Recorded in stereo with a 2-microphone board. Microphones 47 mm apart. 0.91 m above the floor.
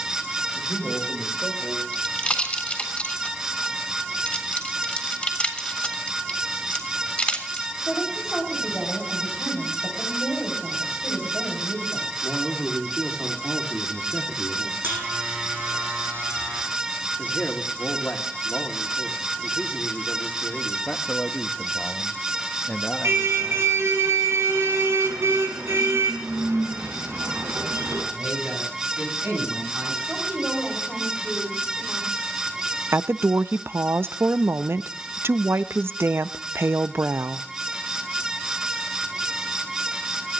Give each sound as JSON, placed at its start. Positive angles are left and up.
{"t": 0.6, "sound": "a man speaking", "side_deg": -10, "distance_m": 4.0}
{"t": 1.9, "sound": "a pop", "side_deg": 25, "distance_m": 3.0}
{"t": 7.8, "sound": "a woman speaking", "side_deg": -15, "distance_m": 5.0}
{"t": 12.2, "sound": "a man speaking", "side_deg": -20, "distance_m": 2.0}
{"t": 14.8, "sound": "a buzzer", "side_deg": -50, "distance_m": 9.0}
{"t": 17.2, "sound": "a man speaking", "side_deg": 45, "distance_m": 1.9}
{"t": 20.9, "sound": "a man speaking", "side_deg": 20, "distance_m": 0.9}
{"t": 23.0, "sound": "a car horn", "side_deg": -75, "distance_m": 4.5}
{"t": 28.1, "sound": "a man speaking", "side_deg": -50, "distance_m": 9.0}
{"t": 30.1, "sound": "a woman speaking", "side_deg": -30, "distance_m": 5.0}
{"t": 32.9, "sound": "a woman speaking", "side_deg": -60, "distance_m": 0.5}